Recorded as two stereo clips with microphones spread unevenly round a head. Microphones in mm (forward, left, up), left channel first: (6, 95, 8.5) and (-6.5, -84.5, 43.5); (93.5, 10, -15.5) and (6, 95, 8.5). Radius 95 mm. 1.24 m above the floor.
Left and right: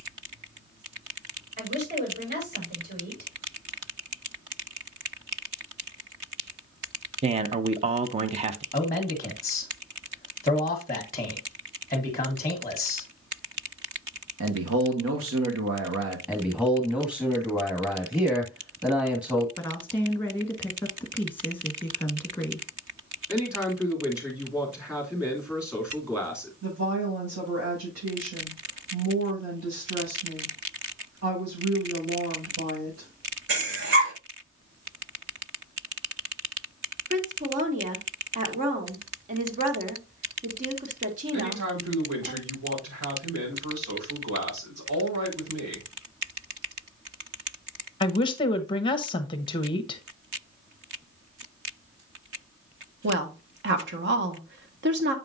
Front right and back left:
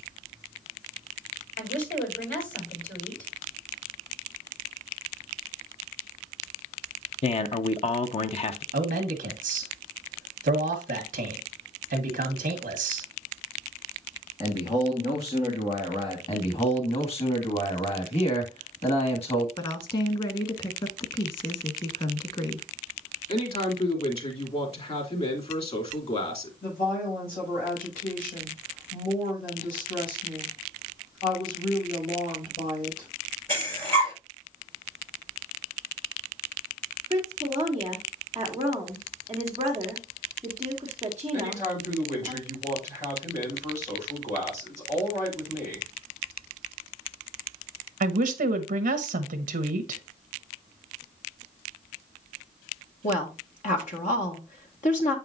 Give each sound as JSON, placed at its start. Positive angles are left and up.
{"t": 1.6, "sound": "a woman speaking", "azimuth_deg": -50, "distance_m": 4.5}
{"t": 7.2, "sound": "a man speaking", "azimuth_deg": -35, "distance_m": 0.7}
{"t": 8.7, "sound": "a man speaking", "azimuth_deg": 155, "distance_m": 1.4}
{"t": 14.4, "sound": "a man speaking", "azimuth_deg": -95, "distance_m": 1.4}
{"t": 16.3, "sound": "a man speaking", "azimuth_deg": -10, "distance_m": 2.0}
{"t": 19.6, "sound": "a woman speaking", "azimuth_deg": 5, "distance_m": 1.5}
{"t": 23.3, "sound": "a man speaking", "azimuth_deg": -10, "distance_m": 3.0}
{"t": 26.6, "sound": "a woman speaking", "azimuth_deg": -80, "distance_m": 5.5}
{"t": 33.5, "sound": "breathing", "azimuth_deg": -120, "distance_m": 5.5}
{"t": 37.1, "sound": "a woman speaking", "azimuth_deg": -145, "distance_m": 1.9}
{"t": 41.3, "sound": "a man speaking", "azimuth_deg": -95, "distance_m": 5.0}
{"t": 48.0, "sound": "a woman speaking", "azimuth_deg": 150, "distance_m": 1.0}
{"t": 53.0, "sound": "a woman speaking", "azimuth_deg": -65, "distance_m": 1.6}